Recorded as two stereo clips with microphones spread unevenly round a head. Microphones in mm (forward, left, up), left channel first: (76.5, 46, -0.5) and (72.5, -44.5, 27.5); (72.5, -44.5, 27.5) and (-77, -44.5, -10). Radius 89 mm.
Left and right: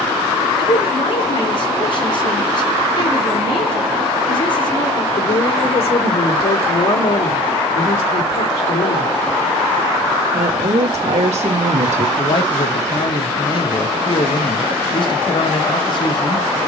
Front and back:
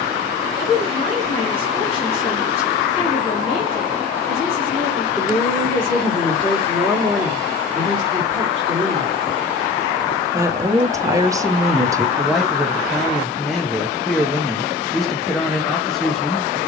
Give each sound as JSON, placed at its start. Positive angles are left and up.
{"t": 0.6, "sound": "a woman speaking", "azimuth_deg": 65, "distance_m": 4.0}
{"t": 5.2, "sound": "a woman speaking", "azimuth_deg": 95, "distance_m": 3.5}
{"t": 10.3, "sound": "a woman speaking", "azimuth_deg": -115, "distance_m": 1.8}
{"t": 12.2, "sound": "a man speaking", "azimuth_deg": 95, "distance_m": 1.3}